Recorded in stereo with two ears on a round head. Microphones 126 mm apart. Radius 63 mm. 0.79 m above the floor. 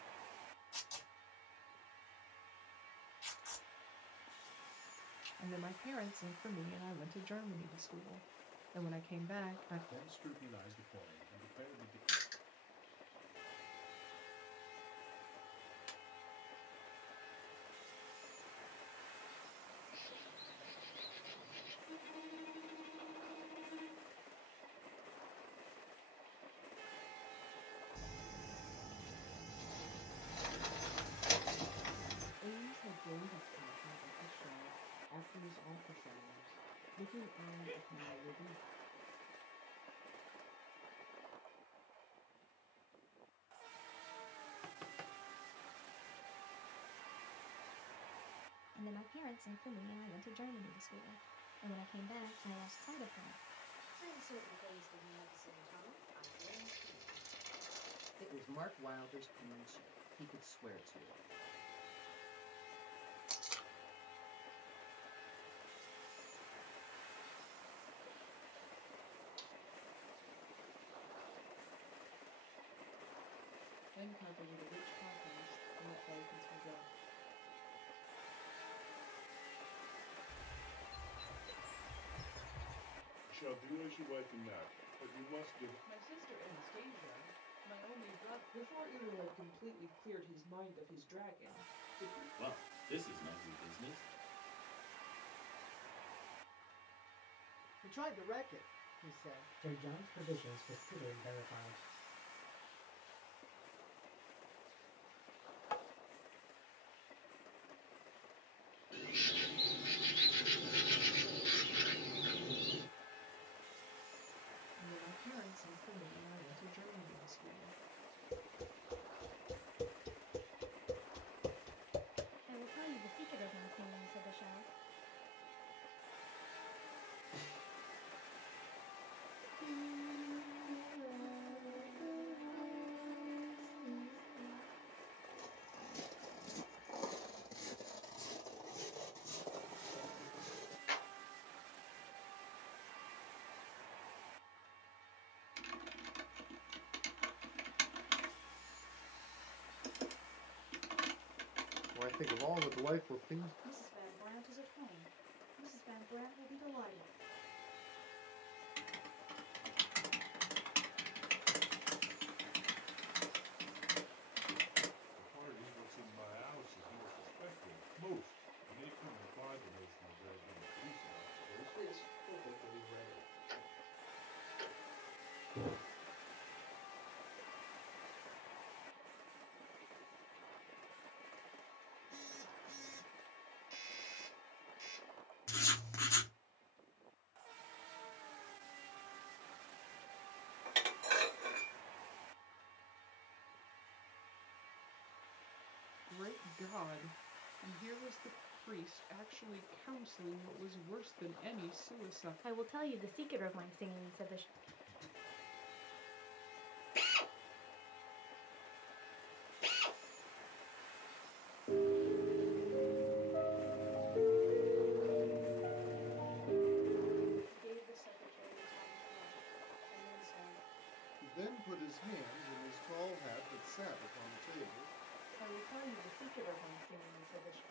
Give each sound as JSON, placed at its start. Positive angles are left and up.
{"t": 0.7, "sound": "tearing paper", "side_deg": 50, "distance_m": 2.0}
{"t": 5.4, "sound": "a woman speaking", "side_deg": -10, "distance_m": 0.5}
{"t": 9.9, "sound": "a man speaking", "side_deg": 35, "distance_m": 1.0}
{"t": 12.1, "sound": "chewing", "side_deg": 70, "distance_m": 1.2}
{"t": 15.9, "sound": "a ringtone", "side_deg": 65, "distance_m": 1.3}
{"t": 19.7, "sound": "a bird", "side_deg": 15, "distance_m": 1.2}
{"t": 21.9, "sound": "a violin", "side_deg": 55, "distance_m": 0.8}
{"t": 27.9, "sound": "crumpling", "side_deg": 30, "distance_m": 2.0}
{"t": 32.4, "sound": "a woman speaking", "side_deg": 35, "distance_m": 0.5}
{"t": 37.6, "sound": "a sneeze", "side_deg": 15, "distance_m": 1.9}
{"t": 44.6, "sound": "knocking", "side_deg": -5, "distance_m": 0.6}
{"t": 48.8, "sound": "a woman speaking", "side_deg": 30, "distance_m": 0.5}
{"t": 54.0, "sound": "a woman speaking", "side_deg": 25, "distance_m": 1.6}
{"t": 56.2, "sound": "frying", "side_deg": -25, "distance_m": 1.0}
{"t": 58.2, "sound": "a woman speaking", "side_deg": 5, "distance_m": 0.8}
{"t": 63.3, "sound": "tape being pulled", "side_deg": -5, "distance_m": 0.6}
{"t": 69.4, "sound": "a snare drum", "side_deg": -35, "distance_m": 0.7}
{"t": 74.0, "sound": "a woman speaking", "side_deg": 25, "distance_m": 0.9}
{"t": 80.3, "sound": "a bird", "side_deg": 65, "distance_m": 1.1}
{"t": 83.3, "sound": "a man speaking", "side_deg": 40, "distance_m": 1.6}
{"t": 85.9, "sound": "a woman speaking", "side_deg": 60, "distance_m": 1.5}
{"t": 88.5, "sound": "a woman speaking", "side_deg": -30, "distance_m": 0.9}
{"t": 92.4, "sound": "a man speaking", "side_deg": 35, "distance_m": 1.3}
{"t": 97.8, "sound": "a man speaking", "side_deg": 10, "distance_m": 1.5}
{"t": 99.6, "sound": "a man speaking", "side_deg": 60, "distance_m": 1.5}
{"t": 105.7, "sound": "tapping", "side_deg": 20, "distance_m": 0.6}
{"t": 108.9, "sound": "a bird", "side_deg": 40, "distance_m": 1.7}
{"t": 114.8, "sound": "a woman speaking", "side_deg": -25, "distance_m": 1.3}
{"t": 118.3, "sound": "tapping", "side_deg": 40, "distance_m": 1.6}
{"t": 122.5, "sound": "a woman speaking", "side_deg": -55, "distance_m": 0.8}
{"t": 127.3, "sound": "a snare drum", "side_deg": 20, "distance_m": 1.9}
{"t": 129.6, "sound": "singing", "side_deg": 25, "distance_m": 1.3}
{"t": 135.0, "sound": "footsteps", "side_deg": 15, "distance_m": 1.4}
{"t": 140.9, "sound": "a clap", "side_deg": 75, "distance_m": 1.1}
{"t": 145.6, "sound": "typing on a keyboard", "side_deg": -55, "distance_m": 0.8}
{"t": 151.9, "sound": "a man speaking", "side_deg": -20, "distance_m": 0.5}
{"t": 153.6, "sound": "a woman speaking", "side_deg": -45, "distance_m": 1.2}
{"t": 158.8, "sound": "writing", "side_deg": -15, "distance_m": 1.1}
{"t": 165.2, "sound": "a man speaking", "side_deg": -40, "distance_m": 1.3}
{"t": 171.8, "sound": "a man speaking", "side_deg": 50, "distance_m": 1.9}
{"t": 173.5, "sound": "ticking", "side_deg": -30, "distance_m": 1.1}
{"t": 175.6, "sound": "a thud", "side_deg": -25, "distance_m": 0.6}
{"t": 182.1, "sound": "a phone buzzing", "side_deg": -15, "distance_m": 1.0}
{"t": 183.7, "sound": "a doorbell", "side_deg": -25, "distance_m": 1.2}
{"t": 185.5, "sound": "writing", "side_deg": 20, "distance_m": 0.6}
{"t": 190.7, "sound": "dishes clattering", "side_deg": -55, "distance_m": 1.2}
{"t": 196.1, "sound": "a woman speaking", "side_deg": -5, "distance_m": 0.6}
{"t": 202.4, "sound": "a woman speaking", "side_deg": -10, "distance_m": 0.6}
{"t": 204.6, "sound": "a zipper", "side_deg": 30, "distance_m": 1.9}
{"t": 206.9, "sound": "a drill", "side_deg": 85, "distance_m": 0.7}
{"t": 211.7, "sound": "a piano", "side_deg": 55, "distance_m": 0.8}
{"t": 217.5, "sound": "a woman speaking", "side_deg": 25, "distance_m": 1.7}
{"t": 221.2, "sound": "a man speaking", "side_deg": 30, "distance_m": 0.7}
{"t": 225.4, "sound": "a woman speaking", "side_deg": 25, "distance_m": 1.6}